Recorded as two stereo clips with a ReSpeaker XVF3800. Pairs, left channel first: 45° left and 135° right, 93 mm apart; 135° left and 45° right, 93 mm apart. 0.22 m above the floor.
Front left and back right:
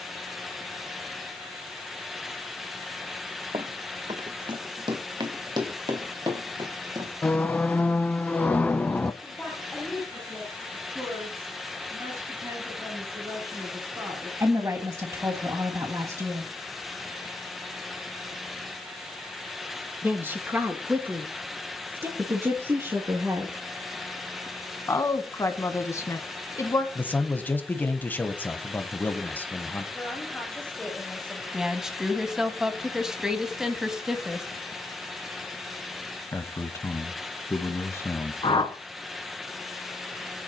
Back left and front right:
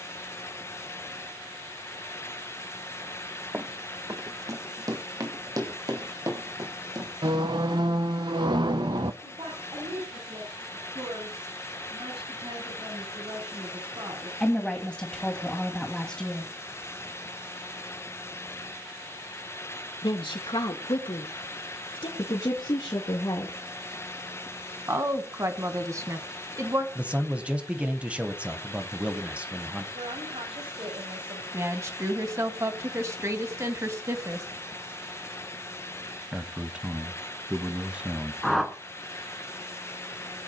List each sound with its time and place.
3.5 s running footsteps: 115° right, 0.9 m; by 7.1 s 90° right, 4.5 m
7.2 s a squeak: 25° right, 0.6 m
9.2 s a woman speaking: 35° right, 10 m
10.7 s a woman speaking: 75° right, 7.5 m
14.4 s a woman speaking: 150° right, 1.7 m
20.0 s a woman speaking: 160° left, 3 m
22.2 s a woman speaking: 175° left, 2.5 m
24.9 s a woman speaking: straight ahead, 1.6 m
26.9 s a man speaking: 10° left, 1.2 m
29.9 s a woman speaking: 35° right, 8 m
31.5 s a woman speaking: 55° right, 1.6 m
36.3 s a man speaking: 20° left, 1.4 m
38.4 s a whoosh: 45° left, 1.7 m